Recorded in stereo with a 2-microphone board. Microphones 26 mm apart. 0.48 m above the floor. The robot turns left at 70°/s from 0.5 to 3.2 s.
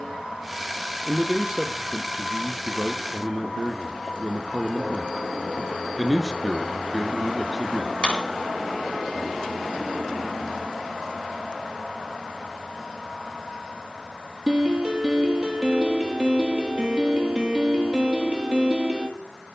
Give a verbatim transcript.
In the days subsequent to these devout animadversions, when the Parliament met, the new spirit appeared in the books of minutes.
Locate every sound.
1.1 s a man speaking: 15° right (ahead or behind), 0.8 m; by 7.9 s 5° left (ahead or behind), 0.8 m
8.0 s a clap: 70° left (ahead or behind), 6.5 m
14.5 s a piano: 20° right (ahead or behind), 2.5 m